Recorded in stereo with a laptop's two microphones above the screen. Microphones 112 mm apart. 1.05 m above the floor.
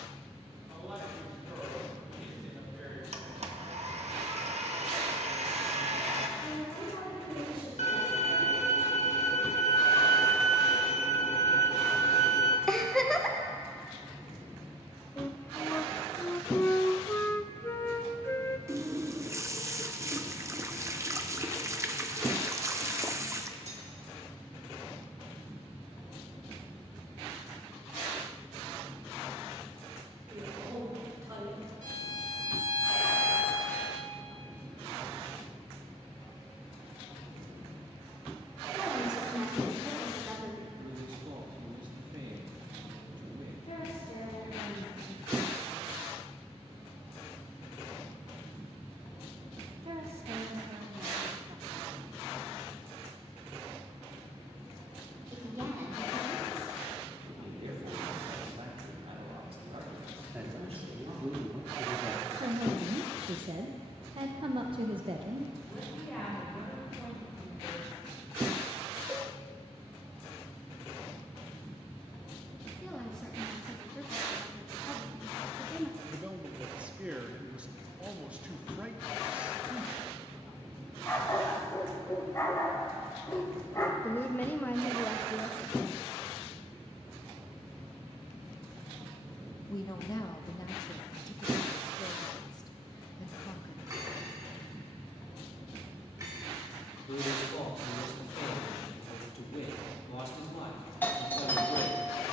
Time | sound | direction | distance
0.7 | a woman speaking | 5° right (ahead or behind) | 4.5 m
3.1 | a blender | 75° right (ahead or behind) | 0.8 m
6.4 | a woman speaking | 55° left (ahead or behind) | 3.5 m
7.8 | a violin | 75° left (ahead or behind) | 0.9 m
12.7 | a giggle | 5° left (ahead or behind) | 0.7 m
15.2 | a flute | 20° left (ahead or behind) | 0.5 m
18.7 | a running tap | 25° right (ahead or behind) | 0.7 m
23.7 | cutlery clinking | 80° right | 1.4 m
30.3 | a man speaking | 30° right (ahead or behind) | 3 m
31.8 | a violin | 50° left (ahead or behind) | 3 m
38.8 | a woman speaking | 10° right (ahead or behind) | 3 m
40.8 | a man speaking | 40° right (ahead or behind) | 1.5 m
43.6 | a woman speaking | 75° left (ahead or behind) | 3.5 m
49.8 | a woman speaking | 60° right (ahead or behind) | 1.7 m
55.3 | a woman speaking | 25° right (ahead or behind) | 1.8 m
57.3 | a man speaking | 70° right (ahead or behind) | 4 m
60.3 | a man speaking | 15° right (ahead or behind) | 2 m
62.4 | a woman speaking | 50° right (ahead or behind) | 0.6 m
65.7 | a woman speaking | 5° left (ahead or behind) | 4.5 m
69.1 | a cowbell | 20° right (ahead or behind) | 0.9 m
72.8 | a woman speaking | 5° left (ahead or behind) | 1.7 m
76.0 | a man speaking | 10° right (ahead or behind) | 0.8 m
81.1 | a dog barking | 30° left (ahead or behind) | 1.0 m
84.0 | a woman speaking | 15° left (ahead or behind) | 0.9 m
89.7 | a woman speaking | 35° left (ahead or behind) | 1.1 m
93.9 | cutlery clinking | 35° right (ahead or behind) | 2.5 m
97.1 | a man speaking | 65° left (ahead or behind) | 2 m
101.0 | a doorbell | 15° left (ahead or behind) | 0.7 m